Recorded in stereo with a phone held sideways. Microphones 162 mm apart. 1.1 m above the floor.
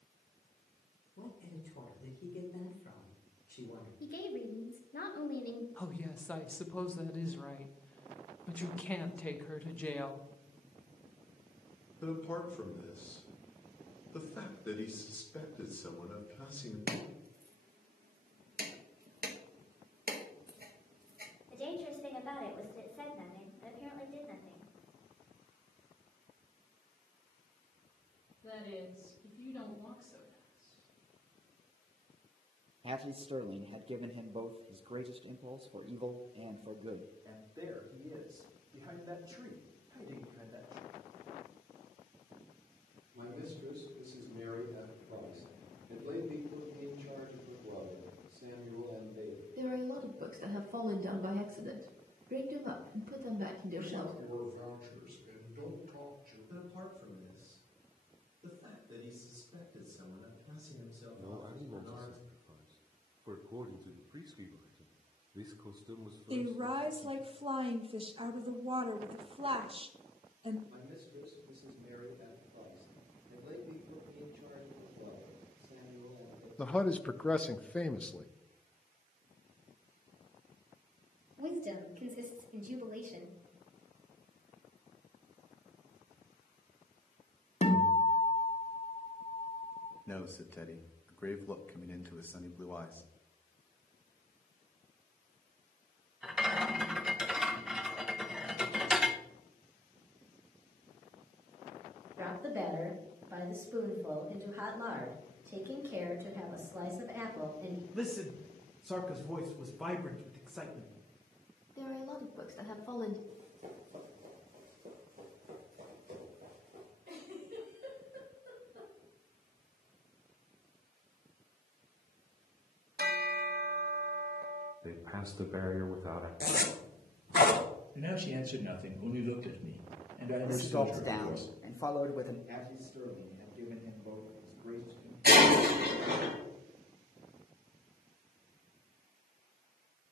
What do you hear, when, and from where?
1.2 s a man speaking: 65° left (ahead or behind), 1.6 m
4.0 s a woman speaking: 70° left (ahead or behind), 1.2 m
5.8 s a woman speaking: 10° left (ahead or behind), 0.8 m
12.0 s a man speaking: 10° left (ahead or behind), 1.7 m
16.9 s chopping: 70° right (ahead or behind), 1.1 m
21.5 s a woman speaking: 5° left (ahead or behind), 2.5 m
28.4 s a woman speaking: 20° left (ahead or behind), 2 m
32.8 s a man speaking: 35° right (ahead or behind), 0.5 m
37.2 s a man speaking: 25° right (ahead or behind), 1.8 m
43.1 s a man speaking: 80° right, 3 m
49.6 s a woman speaking: 65° right (ahead or behind), 0.9 m
53.8 s a man speaking: 70° right (ahead or behind), 4.5 m
56.5 s a man speaking: 45° right (ahead or behind), 3.5 m
61.2 s a man speaking: 25° right (ahead or behind), 0.7 m
66.3 s a woman speaking: 35° right (ahead or behind), 0.8 m
70.7 s a man speaking: 80° right, 2 m
76.6 s a man speaking: 5° left (ahead or behind), 0.5 m
81.4 s a woman speaking: 55° right (ahead or behind), 1.4 m
87.6 s a guitar: 45° left (ahead or behind), 1.2 m
90.1 s a man speaking: 10° left (ahead or behind), 0.7 m
96.2 s a rattle: 5° right (ahead or behind), 0.7 m
102.2 s a woman speaking: 15° right (ahead or behind), 2 m
107.9 s a man speaking: centre (ahead or behind), 1.1 m
111.8 s a woman speaking: 20° left (ahead or behind), 1.0 m
113.3 s running footsteps: 40° right (ahead or behind), 1.9 m; by 116.9 s 70° right (ahead or behind), 4.5 m
117.1 s a giggle: 80° right, 2.5 m
123.0 s a bell: 75° right (ahead or behind), 0.5 m
124.8 s a man speaking: 20° right (ahead or behind), 0.7 m
126.4 s a zipper: 75° left (ahead or behind), 0.9 m
128.0 s a man speaking: 65° right (ahead or behind), 1.4 m
130.5 s a man speaking: 20° left (ahead or behind), 0.8 m
132.5 s a man speaking: 75° right (ahead or behind), 2.5 m
135.2 s breaking glass: 75° right (ahead or behind), 2.5 m